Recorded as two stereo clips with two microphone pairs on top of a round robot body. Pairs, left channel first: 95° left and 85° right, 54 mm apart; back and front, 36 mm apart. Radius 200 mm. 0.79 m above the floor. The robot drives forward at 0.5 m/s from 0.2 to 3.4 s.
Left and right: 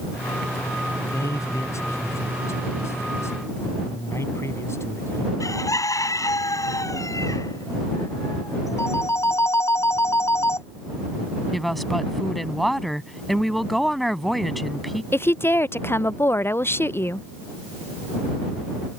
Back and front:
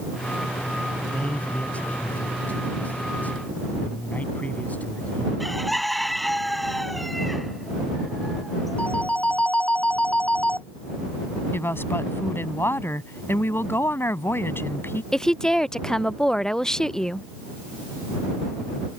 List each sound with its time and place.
1.1 s a man speaking: 120° left; by 5.3 s 130° left
5.4 s a bird: 90° left
8.8 s a phone ringing: 125° left
11.5 s a woman speaking: 175° right
15.1 s a woman speaking: 105° left